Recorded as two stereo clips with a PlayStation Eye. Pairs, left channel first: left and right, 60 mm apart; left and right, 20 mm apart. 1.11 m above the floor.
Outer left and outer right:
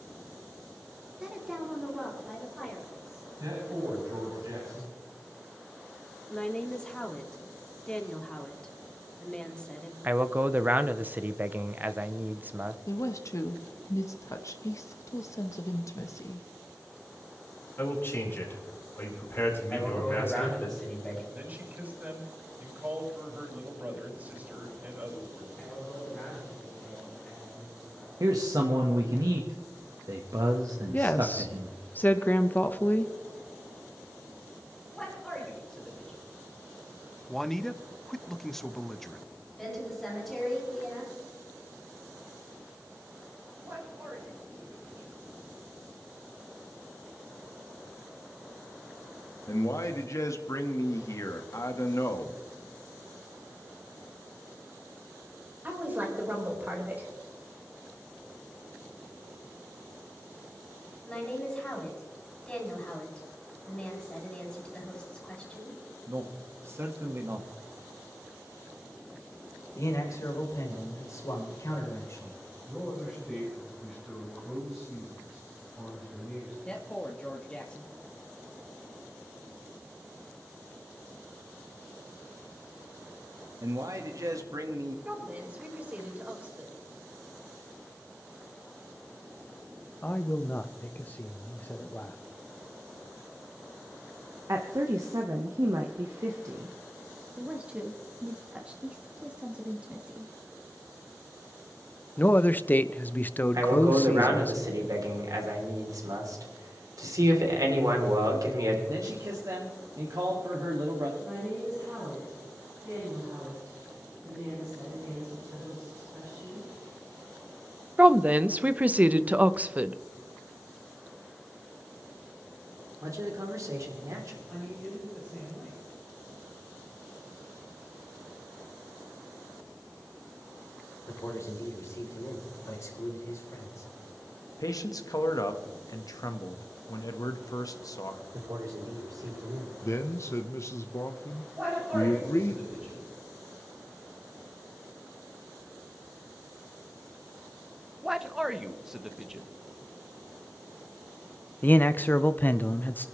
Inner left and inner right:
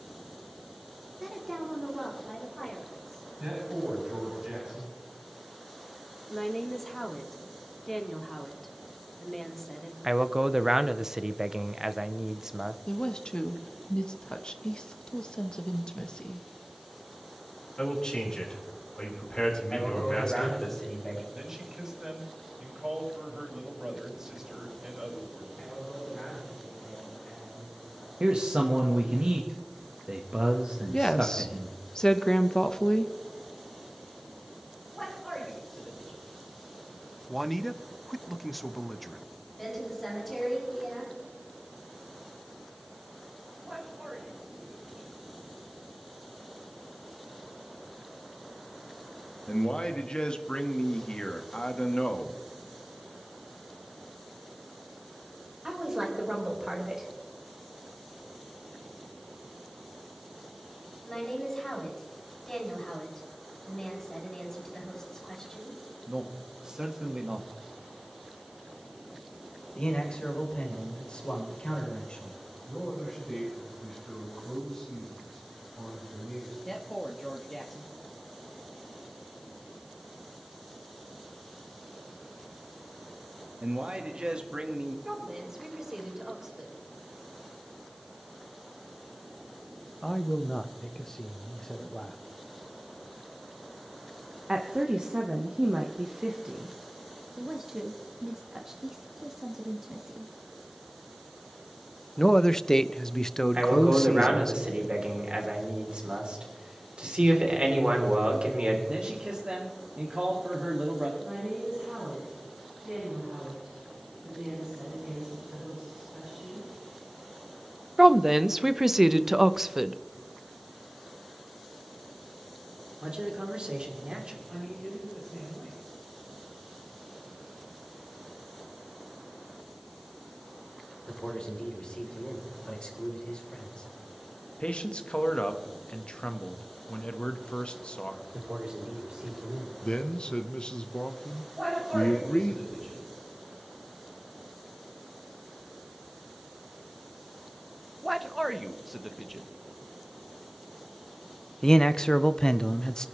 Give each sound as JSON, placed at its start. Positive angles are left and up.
{"t": 1.2, "sound": "a woman speaking", "side_deg": -10, "distance_m": 2.5}
{"t": 3.4, "sound": "a man speaking", "side_deg": -65, "distance_m": 8.0}
{"t": 6.3, "sound": "a woman speaking", "side_deg": 10, "distance_m": 2.5}
{"t": 10.0, "sound": "a man speaking", "side_deg": -30, "distance_m": 0.7}
{"t": 12.9, "sound": "a woman speaking", "side_deg": 55, "distance_m": 1.0}
{"t": 17.8, "sound": "a man speaking", "side_deg": 45, "distance_m": 4.5}
{"t": 19.7, "sound": "a man speaking", "side_deg": 5, "distance_m": 7.0}
{"t": 21.3, "sound": "a man speaking", "side_deg": -35, "distance_m": 6.0}
{"t": 25.6, "sound": "a man speaking", "side_deg": 5, "distance_m": 9.5}
{"t": 28.2, "sound": "a man speaking", "side_deg": -80, "distance_m": 1.4}
{"t": 30.9, "sound": "a woman speaking", "side_deg": 35, "distance_m": 1.0}
{"t": 34.9, "sound": "a man speaking", "side_deg": 10, "distance_m": 7.0}
{"t": 37.3, "sound": "a man speaking", "side_deg": 5, "distance_m": 0.9}
{"t": 39.6, "sound": "a woman speaking", "side_deg": 5, "distance_m": 7.0}
{"t": 43.6, "sound": "a man speaking", "side_deg": -35, "distance_m": 7.5}
{"t": 49.5, "sound": "a man speaking", "side_deg": 55, "distance_m": 1.6}
{"t": 55.6, "sound": "a woman speaking", "side_deg": -30, "distance_m": 4.5}
{"t": 61.0, "sound": "a woman speaking", "side_deg": 20, "distance_m": 8.0}
{"t": 66.1, "sound": "a man speaking", "side_deg": -40, "distance_m": 1.7}
{"t": 69.8, "sound": "a man speaking", "side_deg": 65, "distance_m": 4.0}
{"t": 72.7, "sound": "a man speaking", "side_deg": -5, "distance_m": 5.5}
{"t": 76.7, "sound": "a man speaking", "side_deg": 15, "distance_m": 1.4}
{"t": 83.6, "sound": "a man speaking", "side_deg": -70, "distance_m": 1.7}
{"t": 85.0, "sound": "a woman speaking", "side_deg": -30, "distance_m": 5.0}
{"t": 90.0, "sound": "a man speaking", "side_deg": 30, "distance_m": 0.6}
{"t": 94.5, "sound": "a woman speaking", "side_deg": -60, "distance_m": 1.2}
{"t": 97.4, "sound": "a woman speaking", "side_deg": -25, "distance_m": 1.3}
{"t": 102.2, "sound": "a man speaking", "side_deg": 30, "distance_m": 0.6}
{"t": 103.5, "sound": "a man speaking", "side_deg": -85, "distance_m": 3.5}
{"t": 108.9, "sound": "a man speaking", "side_deg": -70, "distance_m": 2.5}
{"t": 111.2, "sound": "a woman speaking", "side_deg": -30, "distance_m": 9.5}
{"t": 118.0, "sound": "a woman speaking", "side_deg": -25, "distance_m": 0.6}
{"t": 123.0, "sound": "a man speaking", "side_deg": -65, "distance_m": 3.0}
{"t": 124.5, "sound": "a man speaking", "side_deg": -5, "distance_m": 7.0}
{"t": 131.1, "sound": "a man speaking", "side_deg": 60, "distance_m": 4.0}
{"t": 134.6, "sound": "a man speaking", "side_deg": 80, "distance_m": 1.4}
{"t": 138.3, "sound": "a man speaking", "side_deg": -85, "distance_m": 5.5}
{"t": 139.8, "sound": "a man speaking", "side_deg": 55, "distance_m": 1.0}
{"t": 141.6, "sound": "a man speaking", "side_deg": -20, "distance_m": 7.5}
{"t": 148.0, "sound": "a man speaking", "side_deg": -5, "distance_m": 1.0}
{"t": 151.6, "sound": "a man speaking", "side_deg": 35, "distance_m": 0.7}